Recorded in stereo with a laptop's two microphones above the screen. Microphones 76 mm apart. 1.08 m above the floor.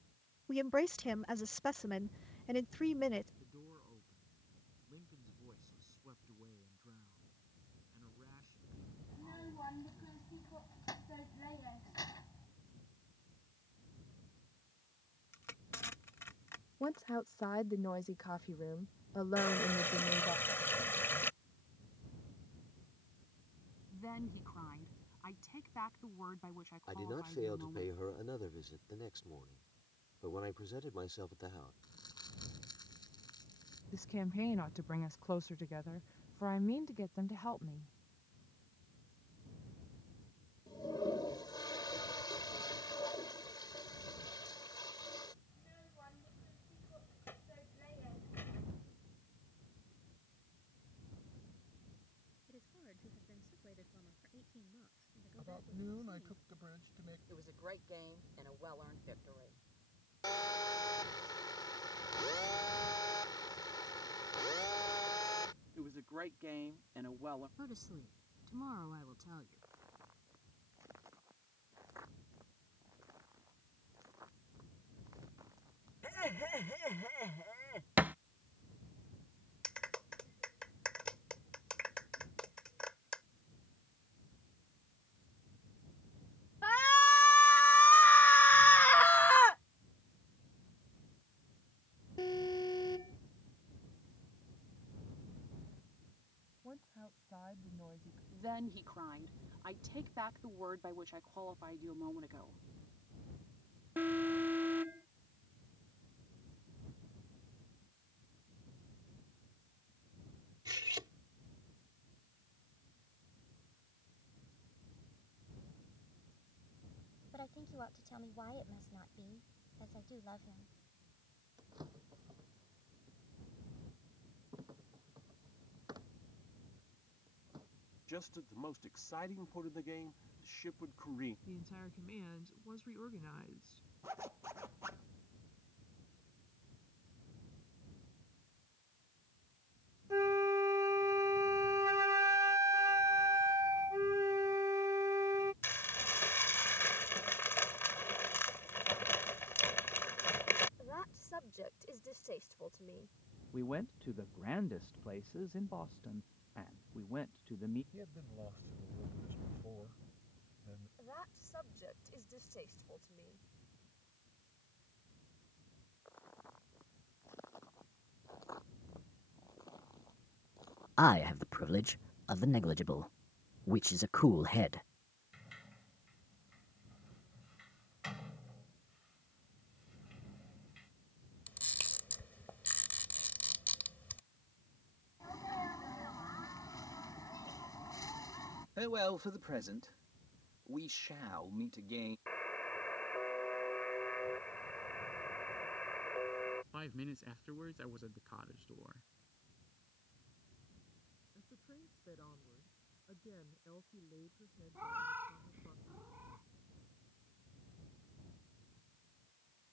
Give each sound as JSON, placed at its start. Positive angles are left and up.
{"t": 0.5, "sound": "a woman speaking", "side_deg": 5}
{"t": 3.4, "sound": "a man speaking", "side_deg": -55}
{"t": 9.1, "sound": "a child speaking", "side_deg": 65}
{"t": 15.3, "sound": "crushing", "side_deg": 35}
{"t": 16.8, "sound": "a woman speaking", "side_deg": 65}
{"t": 19.4, "sound": "a running tap", "side_deg": 35}
{"t": 23.9, "sound": "a woman speaking", "side_deg": 45}
{"t": 26.9, "sound": "a man speaking", "side_deg": 80}
{"t": 31.8, "sound": "crumpling", "side_deg": 80}
{"t": 33.9, "sound": "a woman speaking", "side_deg": 45}
{"t": 40.7, "sound": "a toilet flushing", "side_deg": 80}
{"t": 45.5, "sound": "a child speaking", "side_deg": 35}
{"t": 52.5, "sound": "a woman speaking", "side_deg": 10}
{"t": 55.4, "sound": "a man speaking", "side_deg": -75}
{"t": 57.3, "sound": "a woman speaking", "side_deg": -60}
{"t": 60.2, "sound": "a phone buzzing", "side_deg": 70}
{"t": 65.8, "sound": "a woman speaking", "side_deg": -35}
{"t": 67.6, "sound": "a woman speaking", "side_deg": -60}
{"t": 69.6, "sound": "footsteps", "side_deg": -40}
{"t": 76.0, "sound": "laughter", "side_deg": 30}
{"t": 78.0, "sound": "a thud", "side_deg": -25}
{"t": 79.6, "sound": "a clap", "side_deg": 15}
{"t": 86.6, "sound": "a shout", "side_deg": 30}
{"t": 92.2, "sound": "an alarm", "side_deg": 85}
{"t": 96.6, "sound": "a woman speaking", "side_deg": 5}
{"t": 98.3, "sound": "a woman speaking", "side_deg": -75}
{"t": 104.0, "sound": "an alarm", "side_deg": -30}
{"t": 110.7, "sound": "cutlery clinking", "side_deg": -80}
{"t": 117.3, "sound": "a woman speaking", "side_deg": 75}
{"t": 121.6, "sound": "a drawer", "side_deg": -80}
{"t": 128.1, "sound": "a man speaking", "side_deg": 50}
{"t": 131.5, "sound": "a woman speaking", "side_deg": 10}
{"t": 134.0, "sound": "a zipper", "side_deg": -40}
{"t": 140.1, "sound": "a flute", "side_deg": -45}
{"t": 145.6, "sound": "dishes clattering", "side_deg": 35}
{"t": 150.8, "sound": "a woman speaking", "side_deg": 40}
{"t": 153.5, "sound": "a man speaking", "side_deg": 20}
{"t": 157.9, "sound": "a man speaking", "side_deg": -35}
{"t": 161.0, "sound": "a woman speaking", "side_deg": 40}
{"t": 166.1, "sound": "footsteps", "side_deg": 25}
{"t": 171.0, "sound": "a man speaking", "side_deg": 40}
{"t": 175.3, "sound": "a sliding door", "side_deg": -5}
{"t": 181.5, "sound": "a camera shutter", "side_deg": 25}
{"t": 185.2, "sound": "a sneeze", "side_deg": 55}
{"t": 188.8, "sound": "a man speaking", "side_deg": -60}
{"t": 192.3, "sound": "a buzzer", "side_deg": 20}
{"t": 196.7, "sound": "a man speaking", "side_deg": -10}
{"t": 201.3, "sound": "a woman speaking", "side_deg": 55}
{"t": 204.8, "sound": "a cat meowing", "side_deg": -30}